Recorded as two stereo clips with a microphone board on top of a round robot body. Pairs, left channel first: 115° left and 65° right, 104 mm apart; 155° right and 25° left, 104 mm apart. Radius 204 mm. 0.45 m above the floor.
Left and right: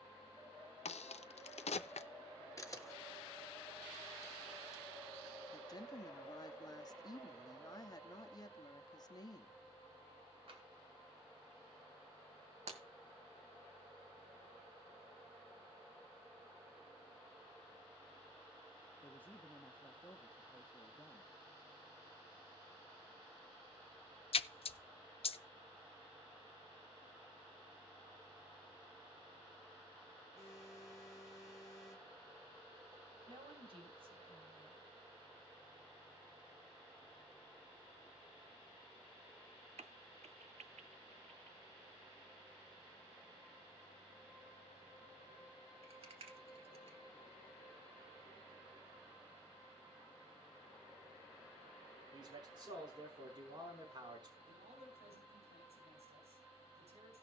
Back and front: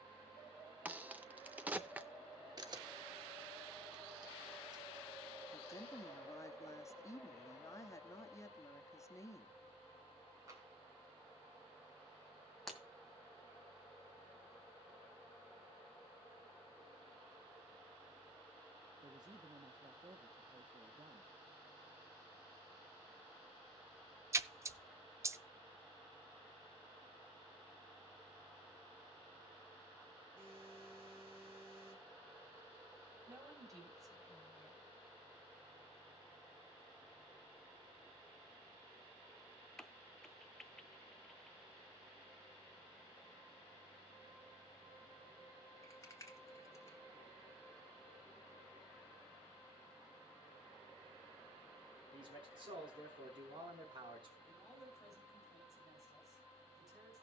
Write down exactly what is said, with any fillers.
The gentleman arrived last evening, and I had not yet learned his name. There was even enough left over to pay for a gun. No one dukes at Henry. These wretched souls therefore do all in their power to... In all their present complaints against us, the territory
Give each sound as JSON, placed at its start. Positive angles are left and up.
{"t": 0.8, "sound": "a crack", "azimuth_deg": 100, "distance_m": 0.6}
{"t": 2.6, "sound": "a camera shutter", "azimuth_deg": 60, "distance_m": 1.5}
{"t": 5.5, "sound": "a woman speaking", "azimuth_deg": 150, "distance_m": 1.1}
{"t": 10.5, "sound": "tapping", "azimuth_deg": -40, "distance_m": 3.0}
{"t": 12.7, "sound": "breaking glass", "azimuth_deg": -70, "distance_m": 1.9}
{"t": 19.0, "sound": "a man speaking", "azimuth_deg": 45, "distance_m": 1.3}
{"t": 24.3, "sound": "a splash", "azimuth_deg": 85, "distance_m": 0.6}
{"t": 30.3, "sound": "a phone buzzing", "azimuth_deg": 55, "distance_m": 2.5}
{"t": 33.3, "sound": "a woman speaking", "azimuth_deg": -35, "distance_m": 4.0}
{"t": 39.8, "sound": "a crack", "azimuth_deg": -70, "distance_m": 0.7}
{"t": 45.8, "sound": "a rattle", "azimuth_deg": -95, "distance_m": 1.4}
{"t": 52.1, "sound": "a man speaking", "azimuth_deg": -20, "distance_m": 5.5}
{"t": 54.5, "sound": "a man speaking", "azimuth_deg": -65, "distance_m": 5.5}